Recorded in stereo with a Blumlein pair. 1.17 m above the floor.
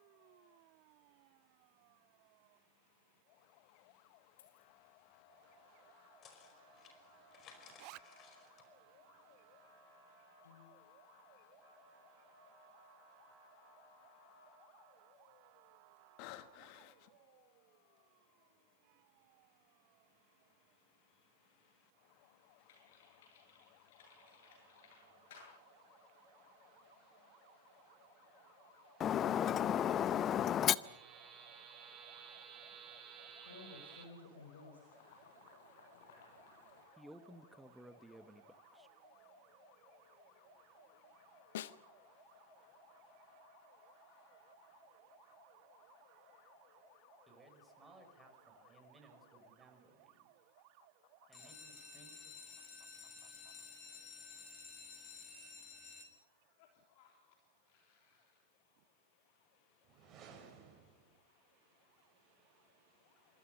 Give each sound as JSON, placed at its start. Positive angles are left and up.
{"t": 4.4, "sound": "a dropped coin", "azimuth_deg": 60, "distance_m": 4.0}
{"t": 6.2, "sound": "knocking", "azimuth_deg": 30, "distance_m": 5.0}
{"t": 7.7, "sound": "a zipper", "azimuth_deg": -40, "distance_m": 0.6}
{"t": 10.4, "sound": "a piano", "azimuth_deg": 65, "distance_m": 4.0}
{"t": 16.2, "sound": "breathing", "azimuth_deg": 45, "distance_m": 1.3}
{"t": 22.7, "sound": "typing on a keyboard", "azimuth_deg": 55, "distance_m": 10.0}
{"t": 29.0, "sound": "breaking glass", "azimuth_deg": 30, "distance_m": 0.7}
{"t": 30.9, "sound": "a buzzer", "azimuth_deg": -25, "distance_m": 4.5}
{"t": 33.5, "sound": "a woman speaking", "azimuth_deg": 70, "distance_m": 5.0}
{"t": 34.9, "sound": "boiling", "azimuth_deg": 55, "distance_m": 5.5}
{"t": 37.0, "sound": "a man speaking", "azimuth_deg": 0, "distance_m": 1.5}
{"t": 41.5, "sound": "a snare drum", "azimuth_deg": 55, "distance_m": 0.9}
{"t": 47.3, "sound": "a man speaking", "azimuth_deg": -10, "distance_m": 7.0}
{"t": 51.3, "sound": "a bell", "azimuth_deg": 25, "distance_m": 6.0}
{"t": 56.1, "sound": "a cough", "azimuth_deg": 45, "distance_m": 3.5}
{"t": 59.8, "sound": "a whoosh", "azimuth_deg": -30, "distance_m": 6.0}